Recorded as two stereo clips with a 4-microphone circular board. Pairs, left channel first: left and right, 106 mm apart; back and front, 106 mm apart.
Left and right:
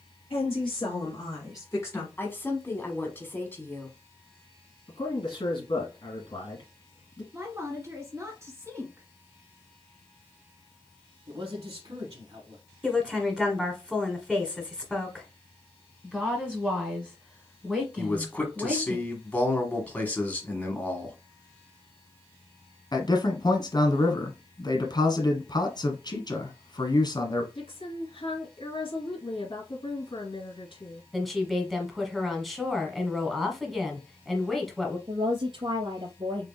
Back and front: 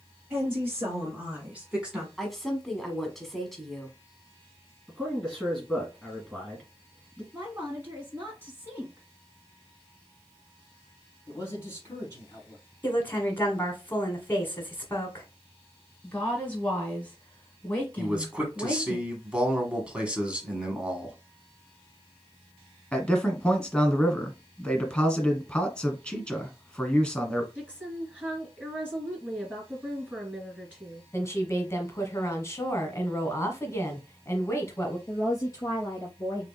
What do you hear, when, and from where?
0.3 s a woman speaking: 65° left, 3 m; by 2.1 s 75° left, 1.4 m
2.2 s a woman speaking: 95° left, 1.0 m
4.9 s a man speaking: 80° left, 2 m
7.3 s a woman speaking: 50° right, 1.4 m
11.3 s a man speaking: 115° right, 3.5 m
12.8 s a woman speaking: 165° right, 1.1 m
16.0 s a woman speaking: 155° right, 1.4 m
18.0 s a man speaking: 55° left, 1.3 m
22.9 s a man speaking: 105° left, 1.4 m
27.6 s a woman speaking: 75° left, 2.5 m
31.1 s a woman speaking: straight behind, 1.2 m
35.1 s a woman speaking: 125° right, 3 m